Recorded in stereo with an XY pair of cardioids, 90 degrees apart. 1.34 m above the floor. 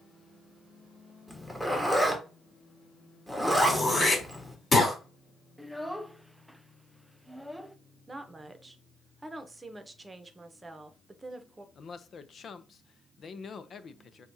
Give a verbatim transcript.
No. Not much. I don't see much change myself, but then of course... Unless they're chumps, they know every pitcher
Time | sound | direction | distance
1.3 | a zipper | straight ahead | 1.3 m
3.6 | throat clearing | 35° left | 3 m
5.6 | a child speaking | 5° right | 0.5 m
8.1 | a woman speaking | 25° right | 0.9 m
11.8 | a man speaking | 55° left | 0.6 m